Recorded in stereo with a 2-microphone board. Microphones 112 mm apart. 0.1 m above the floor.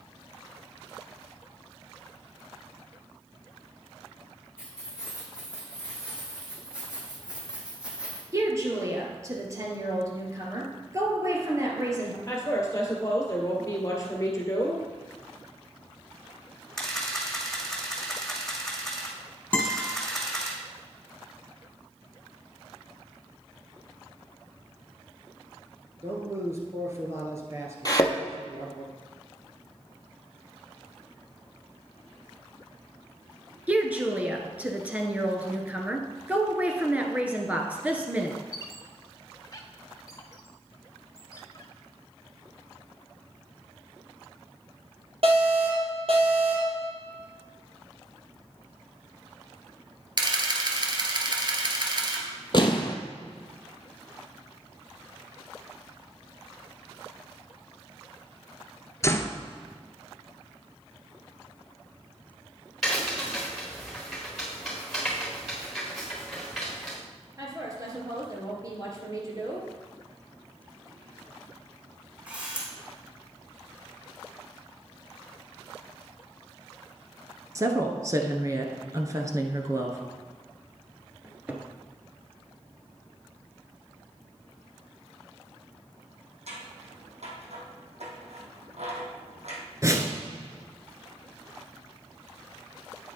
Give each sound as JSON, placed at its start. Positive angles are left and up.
{"t": 4.6, "sound": "keys jangling", "side_deg": -10, "distance_m": 4.5}
{"t": 8.3, "sound": "a woman speaking", "side_deg": -25, "distance_m": 2.5}
{"t": 12.3, "sound": "a woman speaking", "side_deg": 30, "distance_m": 2.0}
{"t": 16.8, "sound": "a camera shutter", "side_deg": 5, "distance_m": 2.0}
{"t": 19.5, "sound": "a guitar", "side_deg": 10, "distance_m": 3.5}
{"t": 26.0, "sound": "a man speaking", "side_deg": -25, "distance_m": 1.9}
{"t": 27.9, "sound": "a thud", "side_deg": 35, "distance_m": 1.3}
{"t": 33.7, "sound": "a woman speaking", "side_deg": -15, "distance_m": 1.2}
{"t": 38.5, "sound": "a squeak", "side_deg": 30, "distance_m": 1.3}
{"t": 45.2, "sound": "an alarm", "side_deg": -60, "distance_m": 3.5}
{"t": 50.2, "sound": "a camera shutter", "side_deg": -45, "distance_m": 1.6}
{"t": 52.5, "sound": "an explosion", "side_deg": 45, "distance_m": 0.9}
{"t": 59.0, "sound": "a door slam", "side_deg": 25, "distance_m": 1.0}
{"t": 62.8, "sound": "a crack", "side_deg": 0, "distance_m": 4.0}
{"t": 67.4, "sound": "a woman speaking", "side_deg": -30, "distance_m": 2.5}
{"t": 72.3, "sound": "a camera shutter", "side_deg": -10, "distance_m": 2.5}
{"t": 77.5, "sound": "a woman speaking", "side_deg": -30, "distance_m": 1.2}
{"t": 81.2, "sound": "a cupboard door", "side_deg": -15, "distance_m": 1.3}
{"t": 86.5, "sound": "scissors", "side_deg": -75, "distance_m": 1.8}
{"t": 89.8, "sound": "a whoosh", "side_deg": -30, "distance_m": 1.1}